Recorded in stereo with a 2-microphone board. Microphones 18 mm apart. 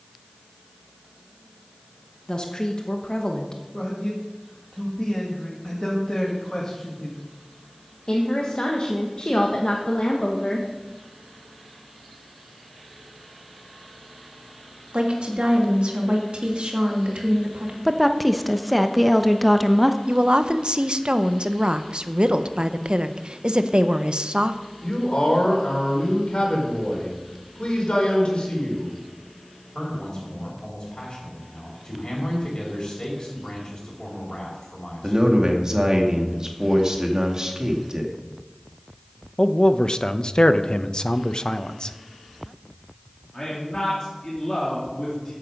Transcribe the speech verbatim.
Thus creeds were prevalent. Well, you don't be angry. I don't dare to question you. In her astonishment, she all but knocked the lamp over. Like to diamonds, her white teeth shone between the part. But Baptista said the elder daughter must. You will often see stones and rocks riddled by the pillock, as if they were as soft. You are our new cabin boy. Pleased I am to see you. Turned once more, almost passionately now, to hammering together stakes and branches to form a raft for my... The note of anxiety in his voice did not escape Dick. Old Wolverstone stared at him in somber silence. I am not in love with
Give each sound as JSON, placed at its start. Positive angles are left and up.
{"t": 2.3, "sound": "a woman speaking", "side_deg": 50, "distance_m": 1.2}
{"t": 3.7, "sound": "a man speaking", "side_deg": 25, "distance_m": 2.0}
{"t": 8.1, "sound": "a woman speaking", "side_deg": 60, "distance_m": 1.5}
{"t": 14.9, "sound": "a woman speaking", "side_deg": -80, "distance_m": 2.5}
{"t": 17.9, "sound": "a woman speaking", "side_deg": -5, "distance_m": 0.8}
{"t": 20.1, "sound": "a woman speaking", "side_deg": -65, "distance_m": 0.8}
{"t": 24.8, "sound": "a man speaking", "side_deg": 75, "distance_m": 5.0}
{"t": 29.8, "sound": "a man speaking", "side_deg": 35, "distance_m": 4.0}
{"t": 35.0, "sound": "a man speaking", "side_deg": -35, "distance_m": 2.0}
{"t": 39.4, "sound": "a man speaking", "side_deg": 45, "distance_m": 0.7}
{"t": 43.3, "sound": "a man speaking", "side_deg": 45, "distance_m": 3.0}